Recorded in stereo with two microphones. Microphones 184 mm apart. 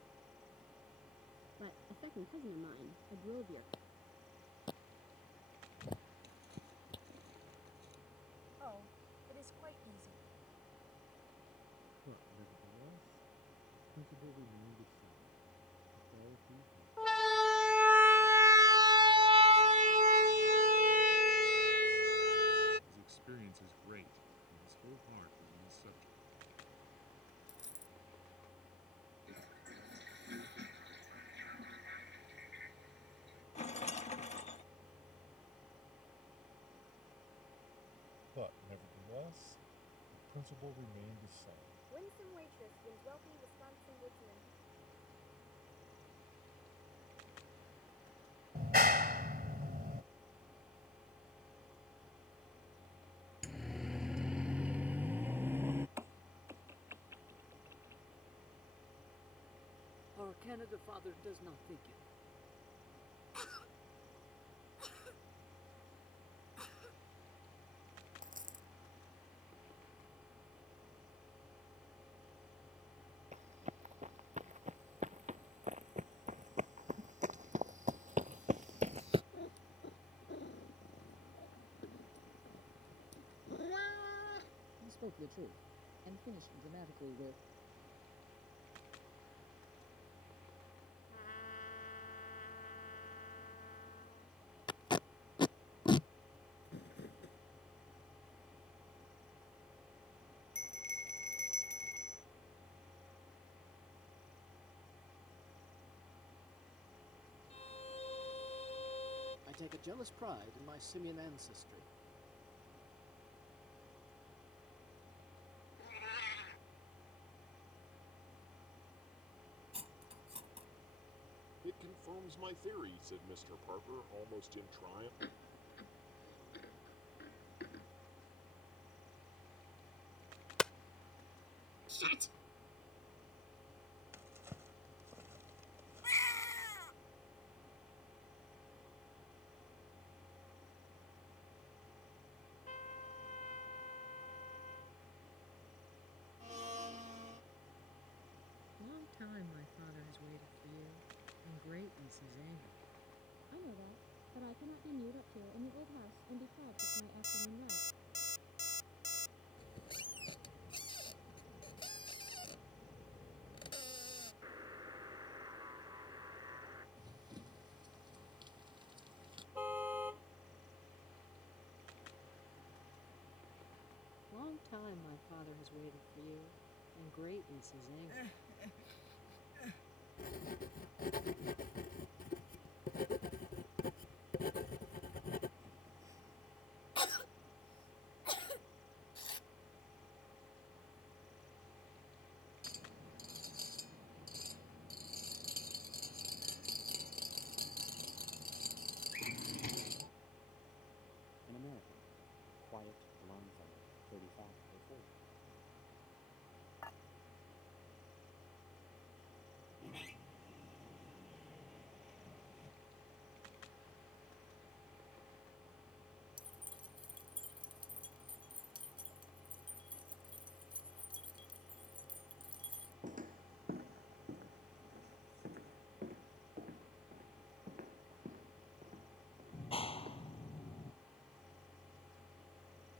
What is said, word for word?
But a second cousin of mine, a Grovier. Oh, it is quite easy. But nevertheless, principle remained the same. Authority. His experience is great, and his whole heart is in the subject. But nevertheless, the principle remained the same. Winsome waitress wins wealthy Wisconsin woodsman. Our Canada father does not think it. Spoke the truth, and finished dramatically with, I take a jealous pride in my simian ancestry. It confirms my theory, said Mister Parker, almost in triumph. Shit! Long time my father has waited for you. And great is his anger. I know that, but I cannot be mewed up here in the old house and be proud of my afternoon rest. Long time my father has waited for you, and great is his anger. An American, quiet, blonde fellow, thirty-five or forty.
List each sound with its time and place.
1.6 s a woman speaking: 30° right (ahead or behind)
3.7 s a clap: 25° left (ahead or behind)
6.2 s a drawer: 65° right (ahead or behind)
8.6 s a woman speaking: 15° right (ahead or behind)
12.1 s a man speaking: 80° right
17.0 s a siren: 5° left (ahead or behind); by 22.8 s 65° right (ahead or behind)
22.9 s a man speaking: 65° right (ahead or behind)
27.5 s a dropped coin: 80° left
29.3 s a toilet flushing: 75° right (ahead or behind)
33.5 s a rattle: 40° left (ahead or behind)
38.4 s a man speaking: 45° right (ahead or behind)
41.9 s a woman speaking: 10° right (ahead or behind)
48.5 s a clap: 55° right (ahead or behind)
53.4 s a siren: centre (ahead or behind); by 55.9 s 15° right (ahead or behind)
56.0 s a crack: 15° right (ahead or behind)
60.2 s a man speaking: 10° right (ahead or behind)
63.3 s a cough: 5° left (ahead or behind)
68.2 s a dropped coin: 45° right (ahead or behind)
73.3 s running footsteps: 40° right (ahead or behind); by 79.2 s 30° right (ahead or behind)
79.3 s a cat meowing: 75° left (ahead or behind)
84.8 s a man speaking: 50° right (ahead or behind)
91.1 s a trumpet: 45° left (ahead or behind)
94.7 s tape being pulled: 25° left (ahead or behind)
96.7 s crumpling: 75° left (ahead or behind)
100.5 s a bell: 50° right (ahead or behind)
107.5 s a violin: 35° left (ahead or behind)
109.5 s a man speaking: 20° right (ahead or behind)
115.8 s a cat meowing: 70° left (ahead or behind)
119.7 s cutlery clinking: 35° right (ahead or behind)
121.6 s a man speaking: 30° right (ahead or behind)
125.2 s a door slam: 65° left (ahead or behind)
130.6 s hammering: 5° left (ahead or behind)
131.9 s a shout: 80° right
134.1 s a drawer: 15° right (ahead or behind)
136.0 s a baby crying: 15° left (ahead or behind)
142.7 s a trumpet: 40° left (ahead or behind)
146.4 s a blender: 40° right (ahead or behind)
148.8 s a woman speaking: 70° right (ahead or behind)
153.5 s a woman speaking: 70° right (ahead or behind)
156.8 s an alarm clock: 40° left (ahead or behind)
159.6 s a squeak: 30° left (ahead or behind)
164.4 s a buzzer: 20° right (ahead or behind)
167.0 s running footsteps: 20° right (ahead or behind); by 169.4 s 25° right (ahead or behind)
169.6 s a car horn: 10° right (ahead or behind)
174.3 s a woman speaking: 35° left (ahead or behind)
178.1 s crying: 85° left
180.2 s writing: 50° left (ahead or behind)
185.6 s a phone buzzing: 15° right (ahead or behind)
186.9 s a cough: 25° left (ahead or behind)
189.2 s tearing paper: 30° left (ahead or behind)
192.6 s a clink: 55° right (ahead or behind)
199.1 s a drawer: 55° left (ahead or behind)
201.5 s a man speaking: 25° left (ahead or behind)
206.8 s dishes clattering: 15° left (ahead or behind)
209.7 s a sliding door: centre (ahead or behind)
216.4 s keys jangling: 25° right (ahead or behind)
223.0 s footsteps: 45° right (ahead or behind); by 230.2 s 40° right (ahead or behind)
229.5 s a clap: 30° left (ahead or behind)